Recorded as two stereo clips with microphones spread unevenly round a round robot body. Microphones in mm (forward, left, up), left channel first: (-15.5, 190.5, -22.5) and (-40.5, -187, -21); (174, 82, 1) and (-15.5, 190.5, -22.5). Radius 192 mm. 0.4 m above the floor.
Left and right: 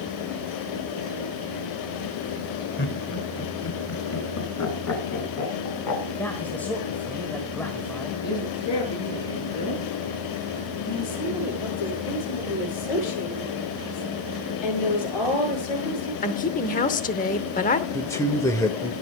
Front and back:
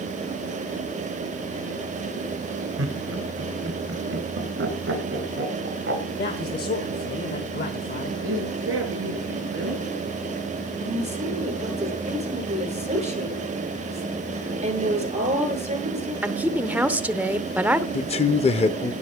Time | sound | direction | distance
2.8 | laughter | 145° left | 4.5 m
6.2 | a man speaking | 5° left | 1.3 m
8.2 | a woman speaking | 130° left | 5.5 m
10.8 | a woman speaking | 90° left | 8 m
16.2 | a woman speaking | 95° left | 0.8 m
17.9 | a man speaking | 10° left | 0.8 m